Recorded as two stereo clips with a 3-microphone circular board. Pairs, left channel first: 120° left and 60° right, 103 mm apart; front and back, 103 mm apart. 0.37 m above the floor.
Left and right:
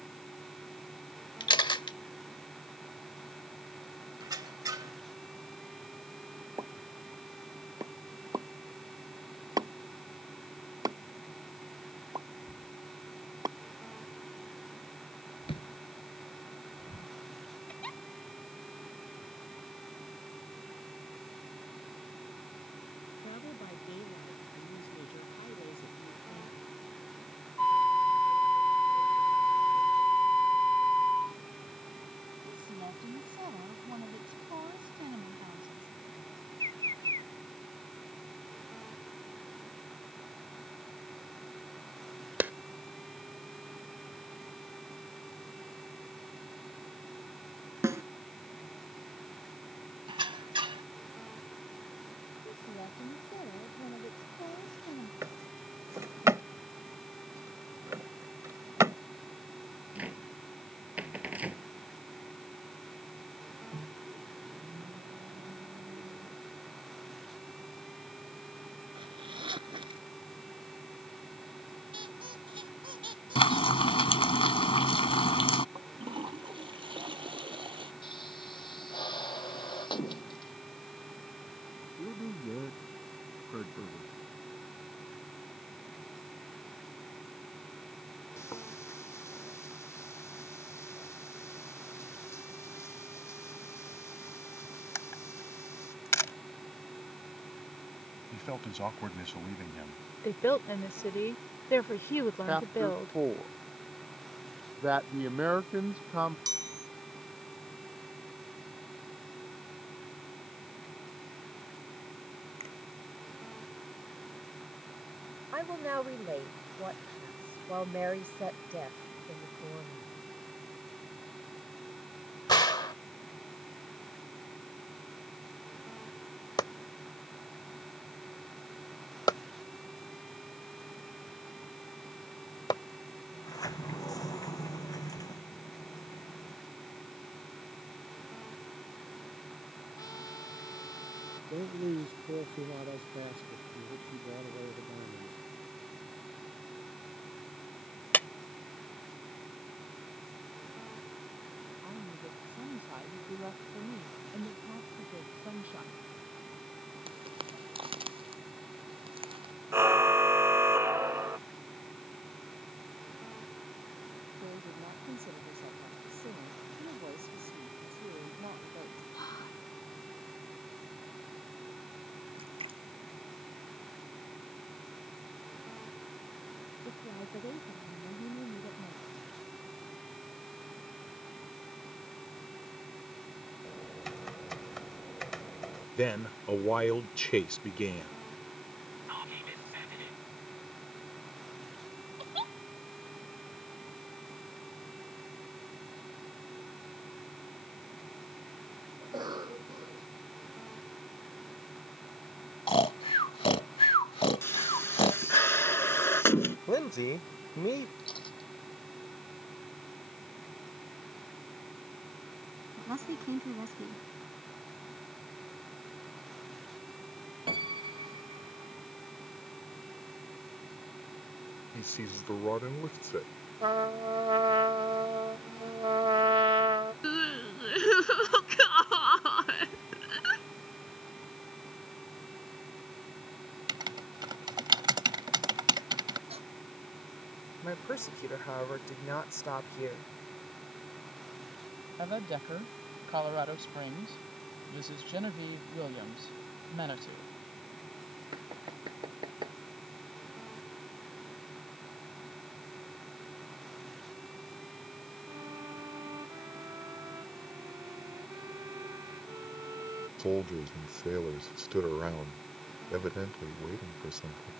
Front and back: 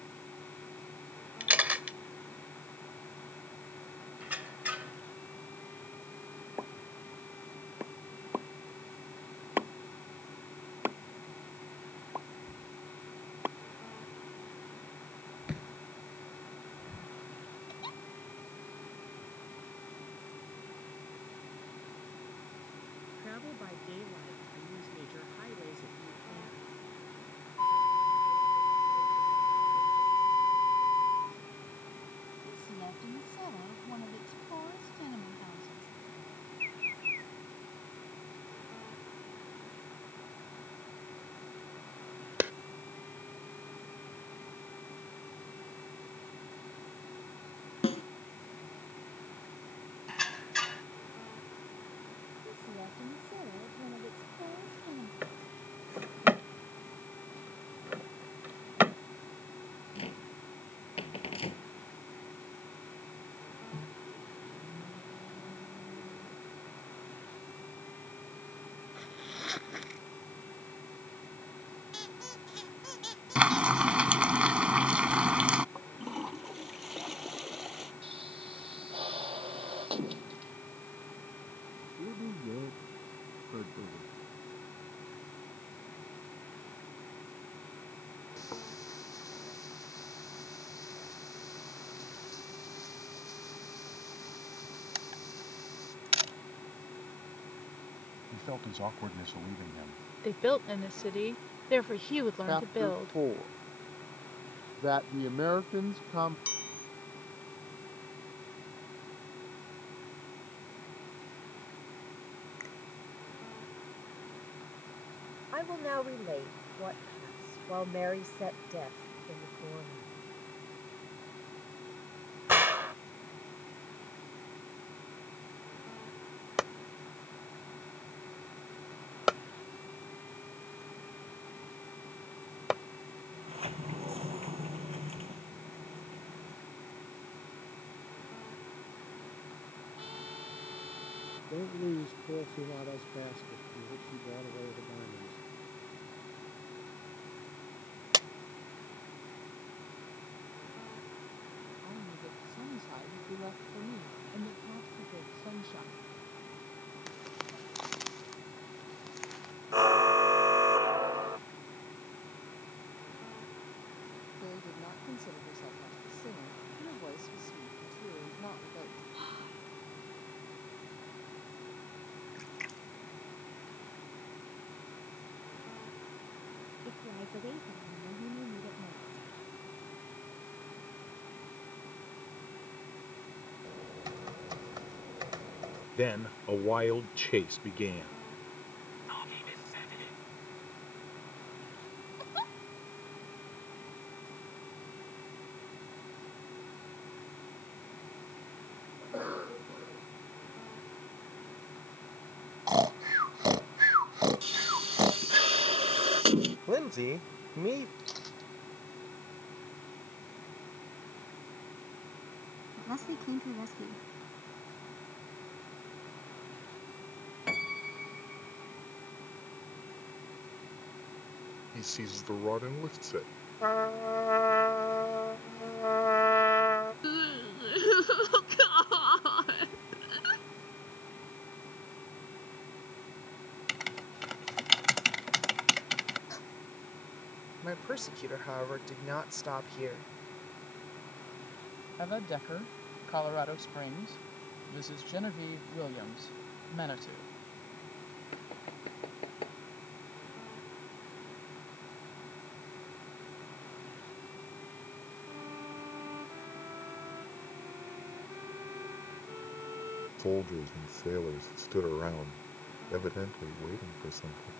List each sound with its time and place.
1.4 s a camera shutter: 110° left
4.2 s a squeak: 105° right
6.6 s a pop: 110° right
12.5 s a thud: 100° left
17.7 s a giggle: 40° left
23.2 s a woman speaking: 100° left
27.6 s a flute: 45° left
32.5 s a woman speaking: 30° right
36.6 s a bird: 65° left
42.4 s a clap: 120° right
47.8 s a snare drum: straight ahead
50.1 s a squeak: 85° right
52.5 s a woman speaking: 160° left
55.2 s a drawer: 115° right
60.0 s a cupboard door: 15° left
63.7 s a microwave: 90° right
69.0 s a zipper: 90° right
71.9 s a squeak: 95° right
73.3 s frying: 105° left
75.8 s a toilet flushing: 95° right
78.0 s a pop: 160° left
82.0 s a man speaking: 155° right
88.4 s frying: 55° left
95.0 s a camera shutter: straight behind
98.3 s a man speaking: 155° right
100.2 s a woman speaking: 75° left
102.5 s a man speaking: 135° right
106.5 s a chime: 105° right
112.6 s a finger snap: 55° right
115.5 s a woman speaking: 120° right
122.5 s a gunshot: 120° left
126.6 s chopping: 95° left
133.3 s a sliding door: 175° left
140.0 s a trumpet: 170° left
141.5 s a man speaking: 35° right
148.1 s a clap: 175° right
151.8 s a woman speaking: 135° right
157.1 s footsteps: 85° right
159.7 s a car horn: 125° right
164.4 s a woman speaking: 45° right
169.1 s whispering: 165° left
172.3 s a splash: 85° right
176.8 s a woman speaking: 165° left
183.7 s typing on a keyboard: 155° right
186.0 s a man speaking: 50° left
189.1 s whispering: 20° right
192.2 s a giggle: 60° right
199.0 s a cough: 105° right
202.7 s snoring: 135° left
204.4 s a pop: 175° right
206.7 s a man speaking: 145° left
208.0 s a camera shutter: 90° left
212.8 s a woman speaking: 120° right
217.5 s a piano: 95° right
221.7 s a man speaking: 95° left
223.6 s a trumpet: 55° right
227.0 s crying: 35° left
233.7 s writing: 90° right
236.3 s breathing: 60° right
237.6 s a man speaking: 85° left
242.0 s a woman speaking: 40° right
248.3 s knocking: 20° right
255.3 s a violin: 120° right
260.2 s a man speaking: 15° left